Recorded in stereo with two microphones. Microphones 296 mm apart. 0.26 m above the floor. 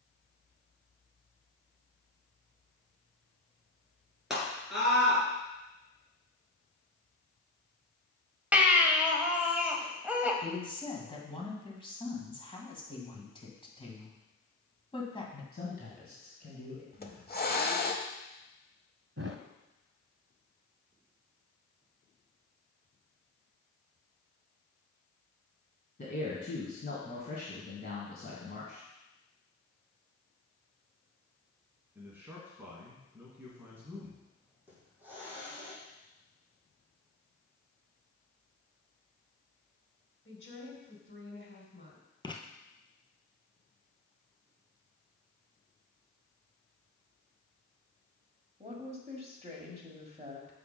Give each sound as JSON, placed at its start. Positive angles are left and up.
{"t": 4.3, "sound": "a scream", "side_deg": 0, "distance_m": 4.0}
{"t": 8.5, "sound": "a baby crying", "side_deg": -5, "distance_m": 1.1}
{"t": 10.4, "sound": "a woman speaking", "side_deg": 20, "distance_m": 2.0}
{"t": 15.5, "sound": "a man speaking", "side_deg": 35, "distance_m": 2.5}
{"t": 16.9, "sound": "a hiss", "side_deg": 35, "distance_m": 0.9}
{"t": 19.2, "sound": "a thud", "side_deg": -50, "distance_m": 0.8}
{"t": 26.0, "sound": "a man speaking", "side_deg": 40, "distance_m": 1.9}
{"t": 31.9, "sound": "a man speaking", "side_deg": -5, "distance_m": 2.0}
{"t": 34.7, "sound": "a hiss", "side_deg": -5, "distance_m": 4.0}
{"t": 40.2, "sound": "a woman speaking", "side_deg": 45, "distance_m": 2.5}
{"t": 42.2, "sound": "writing", "side_deg": 15, "distance_m": 1.0}
{"t": 48.6, "sound": "a woman speaking", "side_deg": -25, "distance_m": 1.6}